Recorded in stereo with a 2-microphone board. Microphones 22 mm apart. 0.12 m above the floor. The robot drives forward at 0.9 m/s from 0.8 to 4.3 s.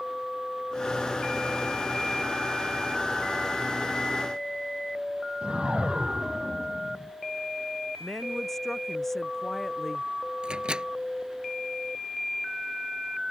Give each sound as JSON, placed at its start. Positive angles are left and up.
{"t": 5.4, "sound": "a whoosh", "side_deg": -55}
{"t": 8.0, "sound": "a woman speaking", "side_deg": 10}
{"t": 10.4, "sound": "a microwave", "side_deg": -50}